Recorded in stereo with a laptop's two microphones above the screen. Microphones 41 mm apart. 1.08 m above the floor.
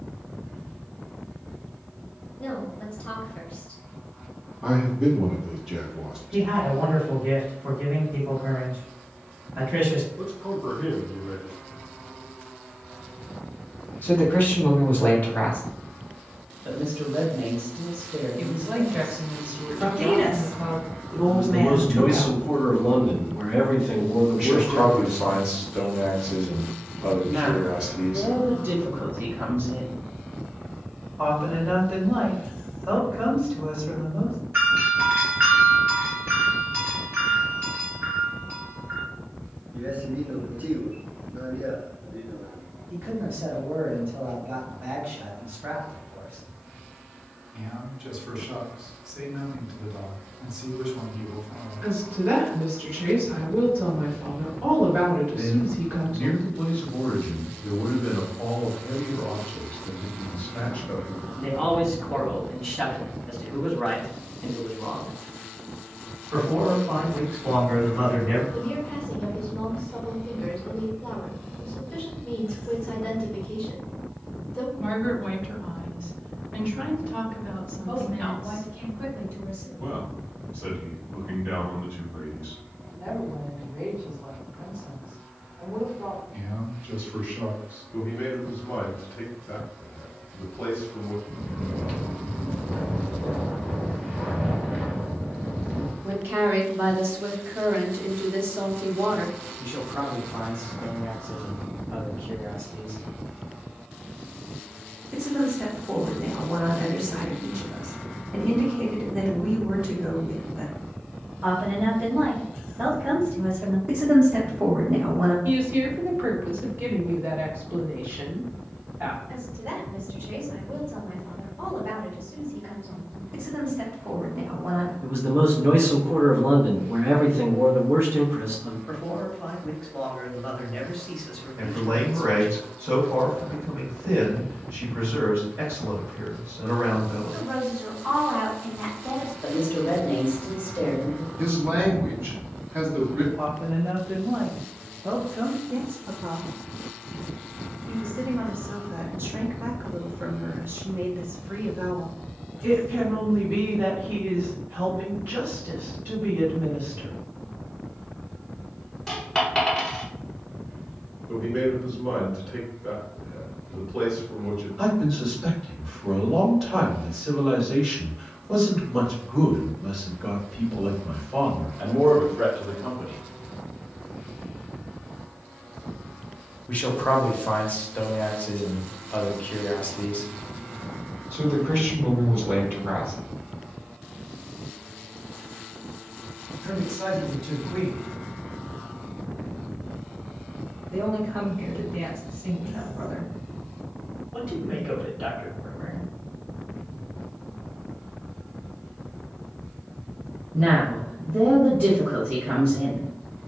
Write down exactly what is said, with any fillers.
No, let's talk first. I have been one of those Jack Wasps. He had a wonderful gift for giving people courage. Patricius. Let's conquer him, Your Majesty. So the Christian woman was laid to rest. But Mister Redmayne still stared. It was like dressing Mister Venus, the old man's the most noisome quarter of London, where everything wore the worst. Probably find stone axes and other now, curiosities. Where the difficulty comes in. Often enough in life, help comes to us from the most. He couldn't have said a word until I'd gotten the bag shut and strapped, of course. And, just for shucks, say nothing to the dog, and see which one he will follow. As to that, Mister Chase, I will tell my father all about it as soon as he comes near home. The place of origin, there would have been a pall of heavier objects that had been snatched up. They always quarreled and shouted as to who was right and who was wrong. For four or five weeks longer, the mother never... The mere passing of his long, supple fingers over the flower was sufficient means for its identification. Though Margaret wiped her eyes and tried to talk about something else. The wife came quickly to her side. Well, said he, looking down on the two ladies. Never went into rages like the princess. I would have thought... Yeah, just for shucks. So he made up his mind to take back the place from which... When carried by the swift current into this salty water... You shall probably find stone axes and other curiosities. It's another step forward now, one on either side of each of us, and indicated that we were to go with them. Often enough in life, help comes to us from the... It's another step forward now, one on... He is here for the purpose of giving you that explanation. How? As to that, Mister Chase, I will tell my father all about it as soon as he comes home. It's another step forward now, one on... It was the most noisome quarter of London, where everything wore the worst impress of... For four or five weeks longer, the mother never ceases her... And for laying her eggs, so far from becoming thin, she preserves an excellent appearance and a round belly. The roses are all out in that bed of... But Mister Redmayne still stared into... His language has the rip... Often enough in life. Oh, come. Yes, Papa. He was sitting on the sofa and shrank back a little from her as she made this free avowal. It can only be that he is helping justice to be administered. So he made up his mind to take back the head to the place from which it... I've been suspecting for a long time that civilization wasn't much good unless it got people like my father. And more of a threat to the company. We shall probably find stone axes and other curiosities. So the Christian woman was laid to rest. Heard excitement to the queen. They only come here to dance and sing, you know, brother. What do you make of it, Doctor Mortimer? Now, there the difficulty comes in.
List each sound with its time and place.
2.4 s a woman speaking: 30° left (ahead or behind), 0.7 m
4.6 s a man speaking: 15° right (ahead or behind), 0.7 m
6.3 s a man speaking: 50° right (ahead or behind), 1.1 m
10.2 s a man speaking: 20° right (ahead or behind), 1.9 m
14.0 s a man speaking: 45° left (ahead or behind), 0.9 m
16.6 s a woman speaking: 65° right (ahead or behind), 1.0 m
18.4 s a woman speaking: 30° right (ahead or behind), 1.0 m
19.8 s a woman speaking: centre (ahead or behind), 0.6 m
21.3 s a man speaking: 15° right (ahead or behind), 1.6 m
24.3 s a man speaking: 15° right (ahead or behind), 1.2 m
27.3 s a woman speaking: 55° right (ahead or behind), 0.9 m
31.2 s a woman speaking: 40° right (ahead or behind), 1.8 m
34.5 s a doorbell: 55° right (ahead or behind), 1.8 m
39.7 s a man speaking: 40° right (ahead or behind), 0.5 m
42.9 s a man speaking: 55° right (ahead or behind), 1.0 m
47.5 s a man speaking: 15° right (ahead or behind), 1.0 m
51.8 s a woman speaking: 45° right (ahead or behind), 1.5 m
55.3 s a man speaking: 35° left (ahead or behind), 0.7 m
61.4 s a man speaking: 10° left (ahead or behind), 0.8 m
66.3 s a man speaking: 60° right (ahead or behind), 2.0 m
68.5 s a woman speaking: 5° left (ahead or behind), 0.6 m
74.8 s a woman speaking: 35° right (ahead or behind), 1.6 m
77.9 s a woman speaking: 65° right (ahead or behind), 1.8 m
79.8 s a man speaking: 70° right (ahead or behind), 1.4 m
82.9 s a woman speaking: 30° right (ahead or behind), 1.7 m
86.3 s a man speaking: 35° right (ahead or behind), 1.0 m
87.9 s a man speaking: 60° left (ahead or behind), 0.6 m
91.3 s snoring: 45° right (ahead or behind), 1.3 m
96.0 s a woman speaking: 65° right (ahead or behind), 0.8 m
99.6 s a man speaking: 75° right (ahead or behind), 1.0 m
105.1 s a woman speaking: 20° right (ahead or behind), 0.7 m
111.4 s a woman speaking: 55° right (ahead or behind), 1.3 m
113.9 s a woman speaking: 45° right (ahead or behind), 0.6 m
115.4 s a woman speaking: 55° right (ahead or behind), 0.8 m
119.3 s a woman speaking: 65° right (ahead or behind), 1.3 m
123.3 s a woman speaking: 55° right (ahead or behind), 1.0 m
125.0 s a man speaking: 65° right (ahead or behind), 0.7 m
128.9 s a man speaking: 10° left (ahead or behind), 0.8 m
131.6 s a man speaking: 75° right (ahead or behind), 1.3 m
137.3 s a woman speaking: 70° right (ahead or behind), 1.4 m
139.4 s a woman speaking: 40° left (ahead or behind), 0.7 m
141.4 s a man speaking: 65° right (ahead or behind), 1.1 m
143.4 s a woman speaking: 55° right (ahead or behind), 1.4 m
145.7 s a woman speaking: 55° right (ahead or behind), 0.7 m
152.6 s a woman speaking: 50° right (ahead or behind), 1.1 m
159.1 s a dropped coin: 10° left (ahead or behind), 0.6 m
161.3 s a man speaking: 10° right (ahead or behind), 1.3 m
164.8 s a man speaking: 5° right (ahead or behind), 0.9 m
171.8 s a man speaking: 60° right (ahead or behind), 1.5 m
176.7 s a man speaking: 35° left (ahead or behind), 0.6 m
181.3 s a man speaking: 60° right (ahead or behind), 1.7 m
186.6 s a man speaking: centre (ahead or behind), 1.0 m
190.9 s a woman speaking: 50° right (ahead or behind), 1.3 m
194.3 s a man speaking: 35° right (ahead or behind), 1.9 m
200.5 s a woman speaking: 40° right (ahead or behind), 0.7 m